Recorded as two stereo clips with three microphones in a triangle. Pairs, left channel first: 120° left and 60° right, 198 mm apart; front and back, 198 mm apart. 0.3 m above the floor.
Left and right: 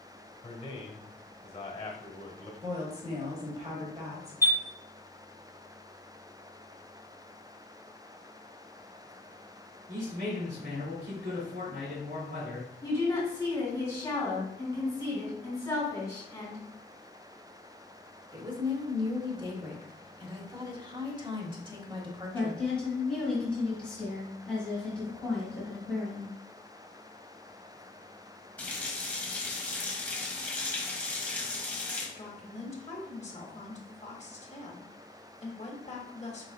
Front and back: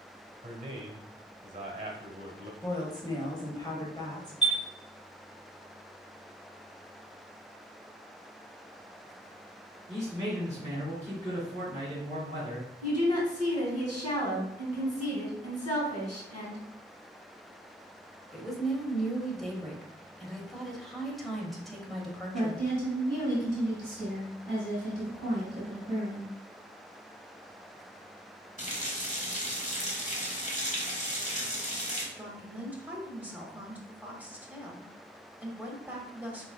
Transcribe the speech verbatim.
Her name is uh, afterward. Boiled snails and powdered bats. East Maiden's manner will keep good a fortnight in warm weather. You do not see that he is shallow and conceited and selfish and... It was now nearly daybreak, and I thought it high time to take my departure. But Danton merely continued to stare, as if into the coins of an aquarium. And then tied himself onto the fox's tail, and went back thus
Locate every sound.
0.4 s a man speaking: 155° left, 1.4 m
2.6 s a woman speaking: 50° right, 1.1 m
4.4 s a chime: 15° left, 2.5 m
9.9 s a man speaking: 45° right, 2.5 m
12.8 s a woman speaking: 50° left, 2.5 m
18.3 s a woman speaking: 90° right, 1.0 m
22.3 s a woman speaking: 35° left, 2.5 m
28.6 s a running tap: 40° left, 1.1 m
32.2 s a woman speaking: 105° left, 1.0 m